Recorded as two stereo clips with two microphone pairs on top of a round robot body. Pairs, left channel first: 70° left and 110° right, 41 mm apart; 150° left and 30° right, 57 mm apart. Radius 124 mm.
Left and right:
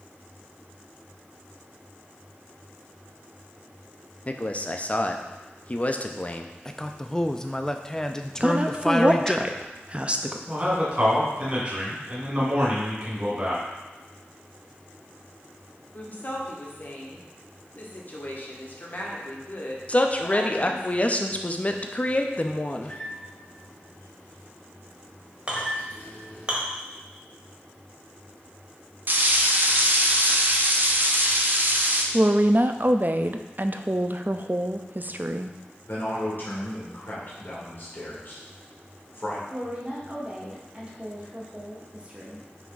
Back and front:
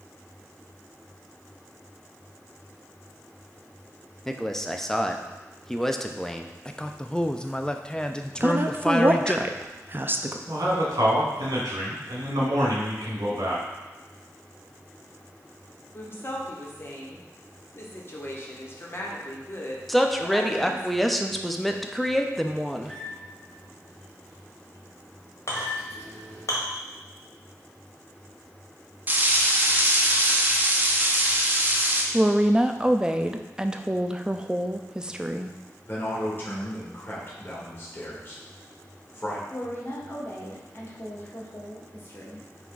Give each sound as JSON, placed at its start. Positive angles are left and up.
{"t": 4.2, "sound": "a man speaking", "azimuth_deg": 85, "distance_m": 0.8}
{"t": 6.7, "sound": "a man speaking", "azimuth_deg": 120, "distance_m": 0.6}
{"t": 8.4, "sound": "a woman speaking", "azimuth_deg": -65, "distance_m": 0.8}
{"t": 10.5, "sound": "a man speaking", "azimuth_deg": -50, "distance_m": 3.0}
{"t": 15.9, "sound": "a woman speaking", "azimuth_deg": 110, "distance_m": 1.9}
{"t": 19.9, "sound": "a woman speaking", "azimuth_deg": 75, "distance_m": 0.9}
{"t": 22.8, "sound": "a microwave", "azimuth_deg": 95, "distance_m": 2.5}
{"t": 25.5, "sound": "a clink", "azimuth_deg": -175, "distance_m": 1.7}
{"t": 29.1, "sound": "frying", "azimuth_deg": -90, "distance_m": 1.2}
{"t": 32.1, "sound": "a woman speaking", "azimuth_deg": -115, "distance_m": 0.6}
{"t": 35.9, "sound": "a man speaking", "azimuth_deg": 100, "distance_m": 2.5}
{"t": 39.5, "sound": "a woman speaking", "azimuth_deg": -170, "distance_m": 1.8}